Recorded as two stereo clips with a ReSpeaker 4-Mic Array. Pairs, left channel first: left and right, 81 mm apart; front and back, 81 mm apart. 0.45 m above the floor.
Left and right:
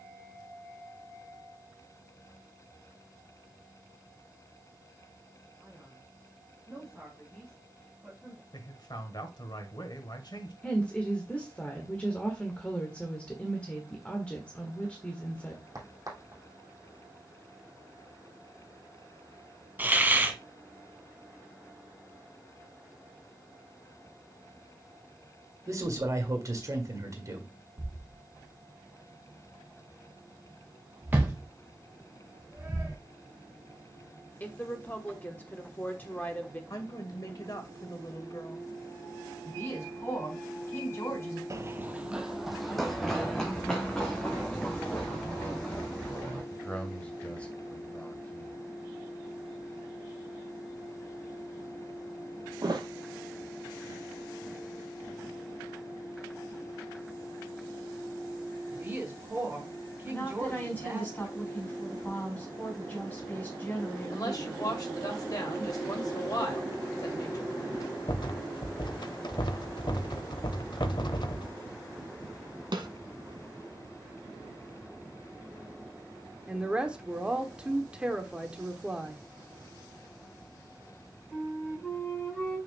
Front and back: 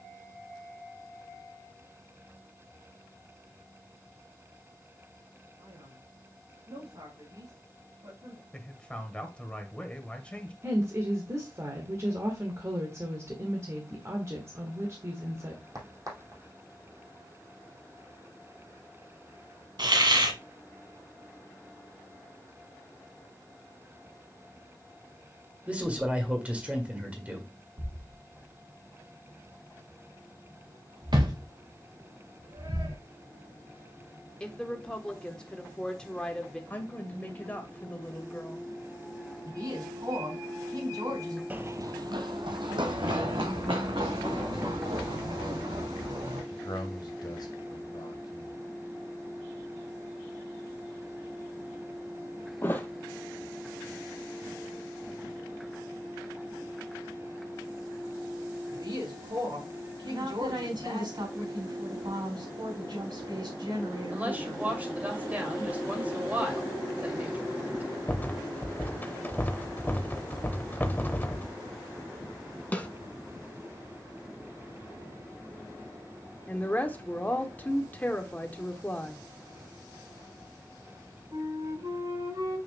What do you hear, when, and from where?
5.6 s a man speaking: 175° right, 4 m; by 8.4 s 175° left, 2.5 m
8.5 s a man speaking: 75° left, 1.5 m
10.6 s a woman speaking: 155° left, 1.4 m
15.8 s a crack: 140° right, 3 m
19.8 s a hiss: 155° right, 1.2 m
25.7 s a man speaking: 110° right, 1.8 m
27.8 s a thud: 160° right, 3 m
34.4 s a woman speaking: 60° left, 1.1 m
36.7 s a woman speaking: 65° left, 1.9 m
39.5 s a woman speaking: 145° left, 4 m
41.5 s running footsteps: 120° right, 0.6 m; by 46.4 s 165° left, 5 m
46.5 s a man speaking: 20° left, 1.8 m
52.6 s a thud: 65° right, 1.2 m
58.7 s a woman speaking: 160° right, 4 m
60.1 s a woman speaking: 155° left, 4 m
64.1 s a woman speaking: 115° left, 2 m
68.1 s a rattle: 65° left, 0.6 m
72.7 s a snare drum: 70° right, 1.2 m
76.5 s a woman speaking: 35° right, 0.9 m
81.3 s a flute: 165° left, 3.5 m